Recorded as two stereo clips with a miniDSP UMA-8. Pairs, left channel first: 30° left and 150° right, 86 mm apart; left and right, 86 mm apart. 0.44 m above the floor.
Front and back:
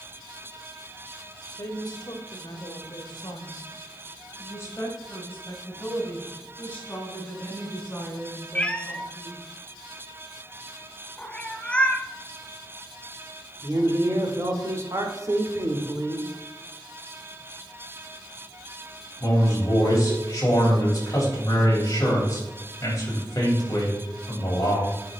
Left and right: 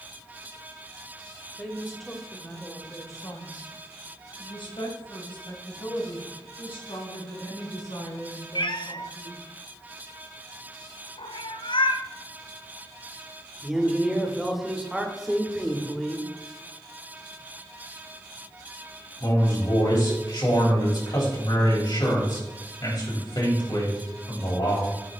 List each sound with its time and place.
1.6 s a woman speaking: 5° right, 1.6 m; by 9.4 s 110° left, 5 m
8.6 s a cat meowing: 105° left, 0.5 m
13.6 s a man speaking: 175° right, 1.3 m
19.2 s a man speaking: 75° left, 3 m